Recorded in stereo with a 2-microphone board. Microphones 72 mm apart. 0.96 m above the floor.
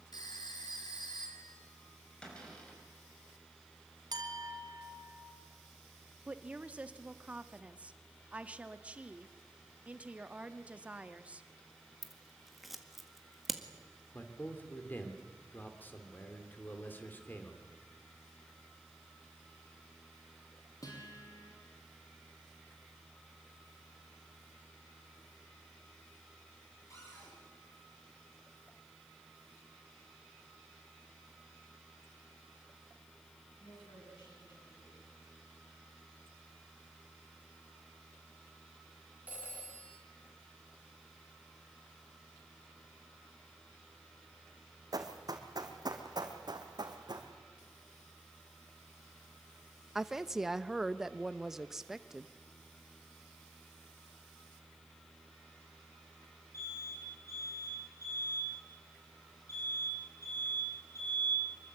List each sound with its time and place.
0.1 s a phone ringing: 70° left (ahead or behind), 4 m
2.2 s a cupboard door: 15° left (ahead or behind), 5.5 m
4.1 s a clink: 70° right (ahead or behind), 2.5 m
6.2 s a woman speaking: 20° right (ahead or behind), 1.3 m
12.0 s scissors: centre (ahead or behind), 1.8 m
14.1 s a man speaking: 25° left (ahead or behind), 3 m
20.8 s a guitar: 50° left (ahead or behind), 5.5 m
26.9 s a cupboard door: 50° left (ahead or behind), 8.5 m
33.6 s a woman speaking: 80° left, 9 m
39.3 s a phone ringing: 20° right (ahead or behind), 4 m
44.9 s running footsteps: 60° right (ahead or behind), 2.5 m; by 47.3 s 70° right (ahead or behind), 3 m
50.0 s a woman speaking: 5° right (ahead or behind), 0.9 m
56.5 s an alarm: 40° left (ahead or behind), 8 m